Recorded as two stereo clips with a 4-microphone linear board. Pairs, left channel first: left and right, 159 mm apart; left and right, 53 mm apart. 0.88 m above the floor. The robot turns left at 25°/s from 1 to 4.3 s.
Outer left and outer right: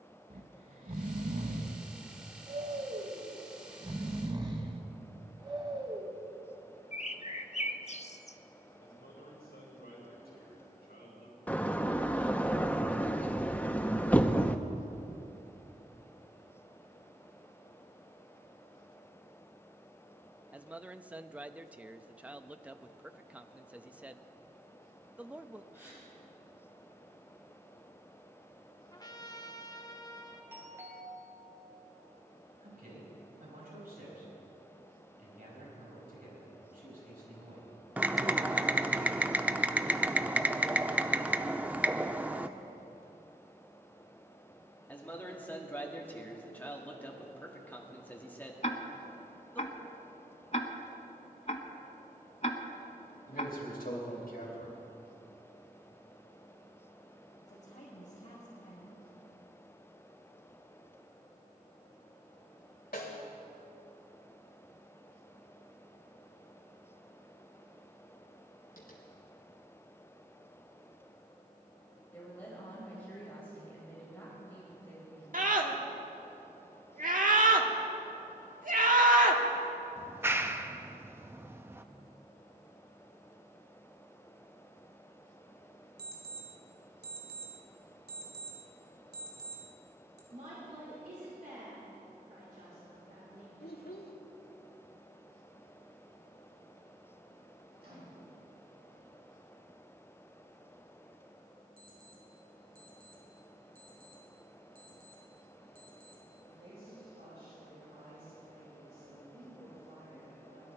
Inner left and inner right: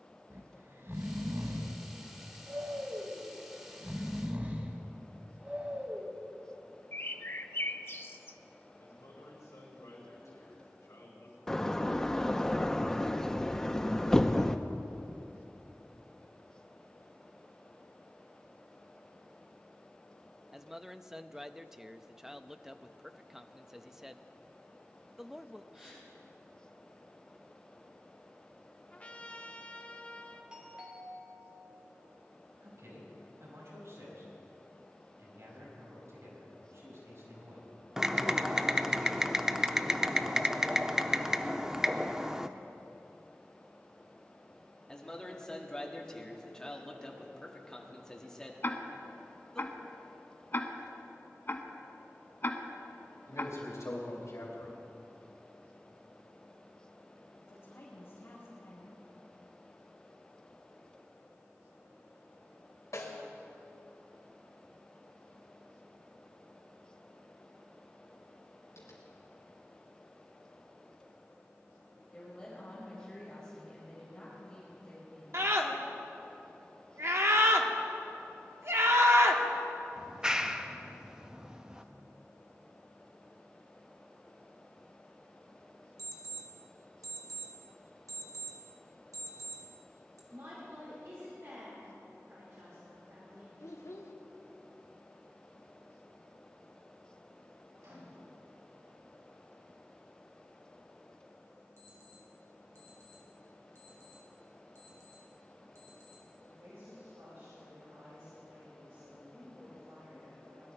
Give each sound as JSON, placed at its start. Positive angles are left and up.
{"t": 0.3, "sound": "snoring", "azimuth_deg": -60, "distance_m": 1.1}
{"t": 6.9, "sound": "a bird", "side_deg": 45, "distance_m": 0.6}
{"t": 8.8, "sound": "a man speaking", "side_deg": 75, "distance_m": 4.0}
{"t": 11.5, "sound": "a door slam", "side_deg": 10, "distance_m": 0.6}
{"t": 20.5, "sound": "a man speaking", "side_deg": -10, "distance_m": 0.5}
{"t": 25.7, "sound": "a gasp", "side_deg": -15, "distance_m": 6.0}
{"t": 28.9, "sound": "a trumpet", "side_deg": 25, "distance_m": 0.8}
{"t": 30.5, "sound": "a doorbell", "side_deg": -15, "distance_m": 3.0}
{"t": 32.6, "sound": "a man speaking", "side_deg": -65, "distance_m": 6.5}
{"t": 38.0, "sound": "typing on a keyboard", "side_deg": -10, "distance_m": 0.5}
{"t": 44.9, "sound": "a man speaking", "side_deg": 10, "distance_m": 1.7}
{"t": 48.6, "sound": "ticking", "side_deg": 45, "distance_m": 1.1}
{"t": 53.3, "sound": "a man speaking", "side_deg": 65, "distance_m": 4.5}
{"t": 57.4, "sound": "a woman speaking", "side_deg": 50, "distance_m": 5.0}
{"t": 62.9, "sound": "a snare drum", "side_deg": 70, "distance_m": 2.0}
{"t": 68.8, "sound": "tapping", "side_deg": 60, "distance_m": 3.5}
{"t": 72.1, "sound": "a woman speaking", "side_deg": 10, "distance_m": 4.5}
{"t": 75.3, "sound": "a scream", "side_deg": -60, "distance_m": 1.6}
{"t": 80.0, "sound": "a clap", "side_deg": -15, "distance_m": 0.7}
{"t": 86.0, "sound": "an alarm clock", "side_deg": -85, "distance_m": 2.5}
{"t": 90.3, "sound": "a woman speaking", "side_deg": -60, "distance_m": 3.0}
{"t": 93.6, "sound": "a child speaking", "side_deg": 75, "distance_m": 1.6}
{"t": 97.8, "sound": "a microwave", "side_deg": -80, "distance_m": 5.5}
{"t": 101.8, "sound": "an alarm clock", "side_deg": -65, "distance_m": 5.5}
{"t": 106.4, "sound": "a woman speaking", "side_deg": -80, "distance_m": 5.0}